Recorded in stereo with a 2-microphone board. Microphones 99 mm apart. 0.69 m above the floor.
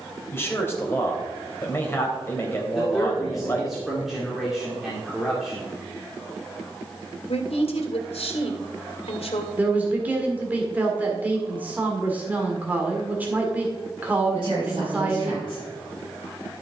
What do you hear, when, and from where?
0.3 s a man speaking: 25° left (ahead or behind), 3 m
2.7 s a man speaking: 5° right (ahead or behind), 2.5 m
7.3 s a woman speaking: 75° left (ahead or behind), 1.9 m
9.6 s a man speaking: 15° right (ahead or behind), 1.8 m
14.3 s a woman speaking: 50° right (ahead or behind), 5.5 m